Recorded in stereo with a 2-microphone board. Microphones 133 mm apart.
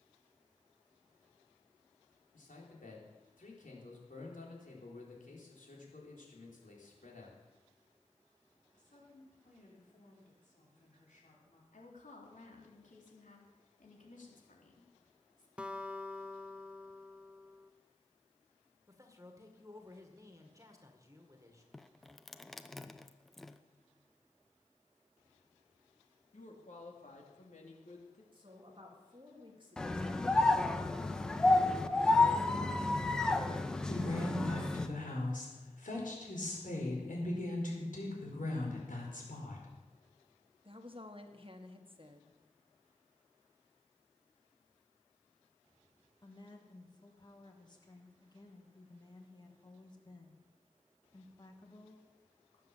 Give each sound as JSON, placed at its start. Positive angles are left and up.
{"t": 2.3, "sound": "a man speaking", "side_deg": 80, "distance_m": 4.0}
{"t": 8.7, "sound": "a woman speaking", "side_deg": 70, "distance_m": 5.5}
{"t": 11.7, "sound": "a woman speaking", "side_deg": 75, "distance_m": 3.5}
{"t": 15.6, "sound": "a guitar", "side_deg": -10, "distance_m": 0.8}
{"t": 18.9, "sound": "a man speaking", "side_deg": -25, "distance_m": 1.9}
{"t": 21.7, "sound": "dripping", "side_deg": 0, "distance_m": 0.7}
{"t": 26.3, "sound": "a woman speaking", "side_deg": 65, "distance_m": 3.0}
{"t": 28.3, "sound": "a woman speaking", "side_deg": -40, "distance_m": 3.5}
{"t": 29.8, "sound": "a scream", "side_deg": 5, "distance_m": 1.3}
{"t": 33.9, "sound": "a woman speaking", "side_deg": 85, "distance_m": 5.0}
{"t": 40.6, "sound": "a woman speaking", "side_deg": -40, "distance_m": 1.5}
{"t": 46.2, "sound": "a woman speaking", "side_deg": 35, "distance_m": 2.0}